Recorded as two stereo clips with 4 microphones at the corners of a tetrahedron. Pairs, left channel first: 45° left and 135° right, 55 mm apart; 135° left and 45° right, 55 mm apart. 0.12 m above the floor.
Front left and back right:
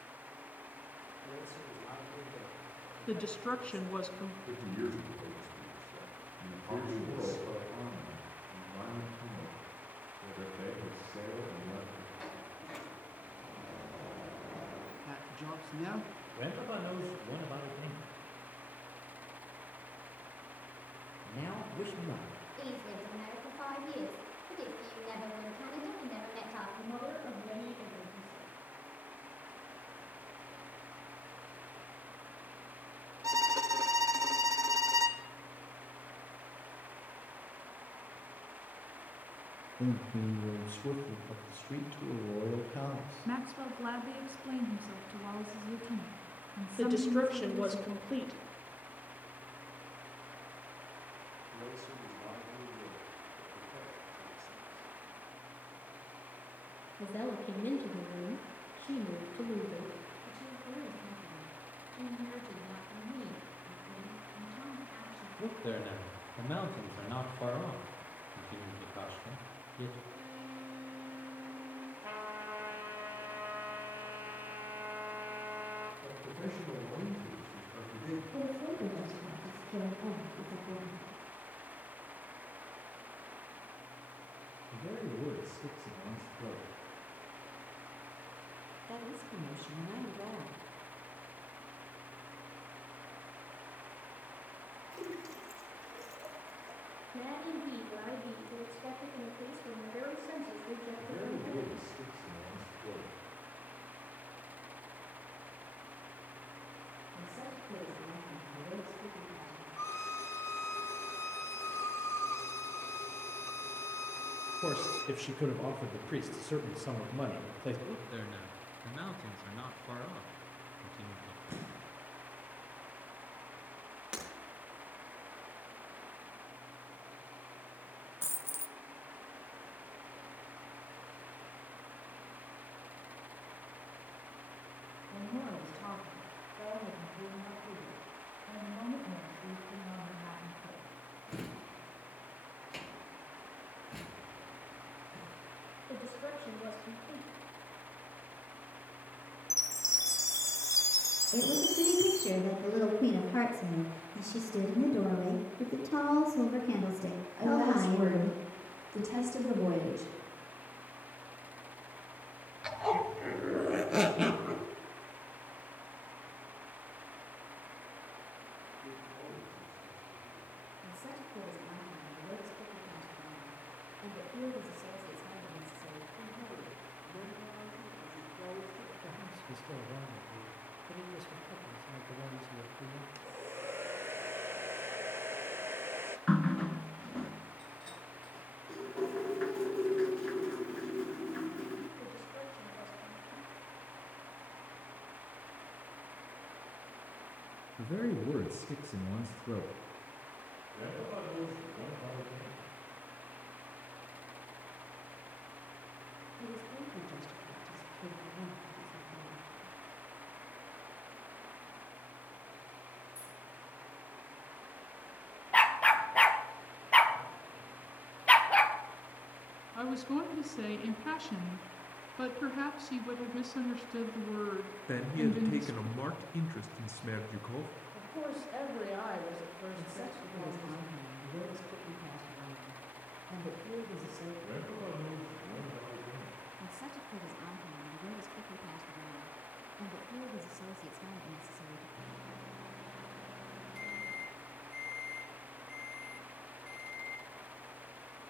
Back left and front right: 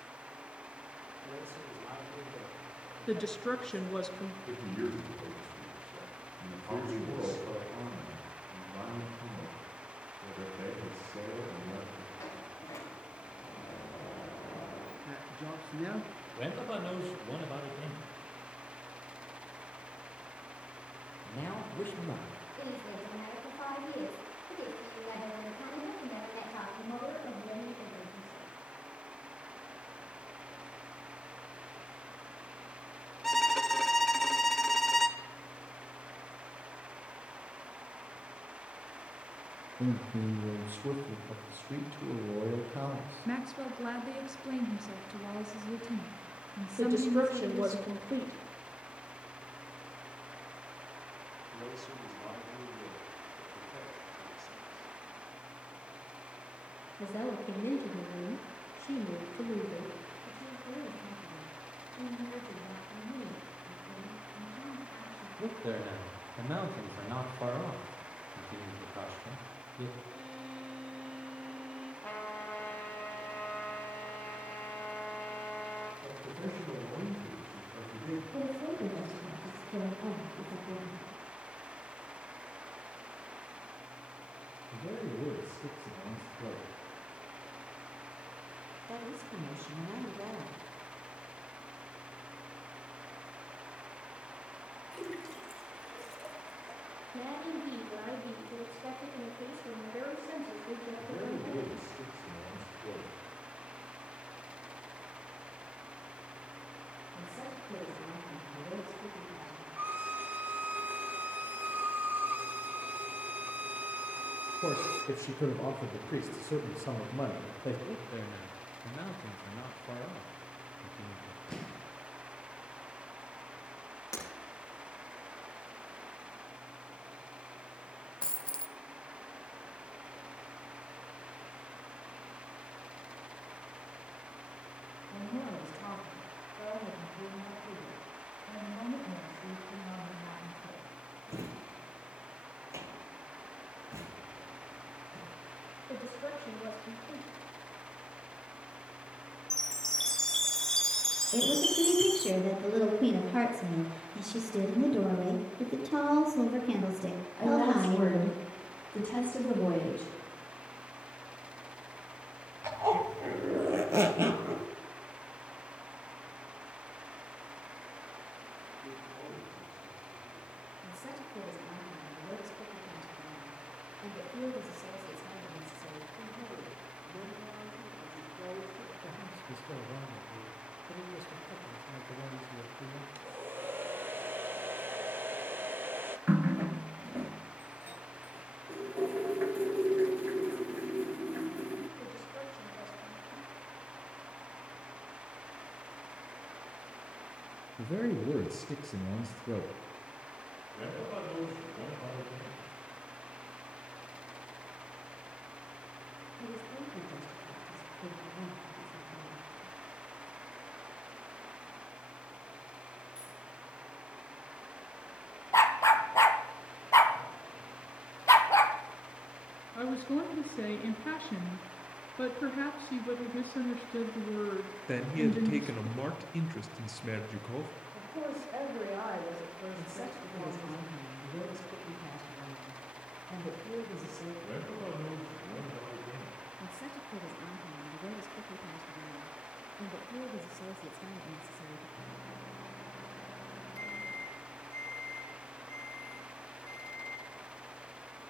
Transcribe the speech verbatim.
The destruction was com- fifty years ago. In the first world, environment tunnel, where they would sail and left. Jobs now? Grandpapa knows one about it then. Now, wish me luck. He's lived in America for five years. But if you never went to Canada and never met half the mother of Lenny and Queen rode swiftly up the street to a royal palace. Maxwell gladly explained himself to Wallace's lieutenant. The destruction was complete. As Ella came into the room, she moved to Louisville. But she was very happy. She inherited that from me, and Tom actually... Look there now. The mountains are not far off, continued Lukashka. Yet... Professional rangers are today. But it's over that you have to stay home with a boy. The very word sticks in one's throat. That is commotion, and I'm glad. Mad indeed would I be to expect it in a case where my very senses reject the very word sticks in one's throat. In such a place, I think the Lord speaking to me. Of course, if she could have offered the priest a certain sum of money, placed it there now. The mountains are not far off, continued he. When Nora was talking, Bella had been doing her figure, and a moment more she was putting on her hat and coat. The destruction was complete. It was a pretty picture that the little Queen of Hearts made as she stood in the doorway with the tall silver candlestick held high in word, the test of the voyage. In such a place as Mountain, the Lord spoke again to them, and the few of his associates found it necessary to come forward, learning around him as he closed to the perhaps we still wrong with you. But it was repentance like the ones who have created. The very word sticks in one's throat. Grandpapa knows one about it. It is only just a practice for the one. I was going to say impassioned, but perhaps he would have misunderstood the word. Then he had taken a marked interest in Smerdjikov. Of course, every eye was at first such a was on him, the words quickly passed around him, and the fear was a safe. And such a fear was on him, the words quickly passed around him, and the fear of his associates found it necessary to come.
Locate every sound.
1.2 s a man speaking: 5° right, 6 m; by 4.1 s 10° left, 5 m
3.1 s a woman speaking: 65° left, 1.1 m
4.5 s a man speaking: 120° right, 5.5 m
6.4 s a man speaking: 85° right, 5 m
12.2 s a sliding door: 135° left, 6.5 m
15.1 s a man speaking: 75° right, 1.6 m
16.4 s a man speaking: 140° right, 3.5 m
21.2 s a man speaking: 85° left, 3 m
22.6 s a woman speaking: 125° left, 5.5 m
26.8 s a woman speaking: 130° left, 5 m
33.2 s a violin: 140° right, 1.1 m
39.8 s a man speaking: straight ahead, 2.5 m
43.2 s a woman speaking: 115° right, 1.8 m
46.8 s a woman speaking: 45° right, 3 m
51.5 s a man speaking: 140° right, 5 m
57.0 s a woman speaking: 95° left, 5.5 m
60.3 s a woman speaking: 135° left, 3 m
65.4 s a man speaking: 5° right, 4 m
70.1 s a violin: 135° right, 3 m
72.0 s a trumpet: 170° right, 3 m
76.0 s a man speaking: 50° right, 6 m
78.3 s a woman speaking: 85° right, 6 m
84.7 s a man speaking: 110° left, 3.5 m
88.9 s a woman speaking: 90° right, 4 m
94.9 s a splash: 145° right, 2.5 m
97.1 s a woman speaking: 95° right, 9 m
101.0 s a man speaking: 155° left, 9.5 m
107.2 s a woman speaking: 140° right, 7.5 m
109.8 s a violin: 5° left, 1.2 m
114.6 s a man speaking: 135° left, 3 m
117.9 s a man speaking: 120° left, 1.8 m
121.5 s an explosion: 155° right, 1.2 m
124.1 s breaking glass: 150° left, 9.5 m
128.2 s a dropped coin: 65° left, 0.8 m
135.1 s a woman speaking: 110° left, 5.5 m
141.3 s a drawer: 45° right, 1.4 m
145.9 s a woman speaking: 85° left, 5 m
149.5 s a chime: 55° left, 1.5 m
151.3 s a woman speaking: 30° left, 3 m
157.4 s a woman speaking: 165° right, 8.5 m
162.6 s a zipper: 60° right, 2 m
168.8 s a man speaking: 110° right, 8 m
170.8 s a woman speaking: 130° right, 5.5 m
176.2 s a woman speaking: 5° left, 6 m
179.0 s a man speaking: 140° left, 3 m
183.2 s a hair dryer: 95° right, 0.7 m
186.3 s a running tap: 25° right, 1.0 m
192.0 s a woman speaking: 35° left, 5 m
197.8 s a man speaking: 50° left, 1.4 m
200.7 s a man speaking: 145° right, 8.5 m
206.4 s a woman speaking: 130° left, 5.5 m
213.2 s keys jangling: 120° right, 8 m
215.5 s a dog barking: 110° left, 1.3 m
219.8 s a woman speaking: 140° left, 1.4 m
224.9 s a man speaking: 40° left, 1.6 m
227.9 s a woman speaking: 50° right, 5 m
229.8 s a woman speaking: 150° right, 4.5 m
234.4 s a man speaking: 145° right, 4 m
236.6 s a woman speaking: straight behind, 1.3 m
242.0 s a microwave: 145° left, 2.5 m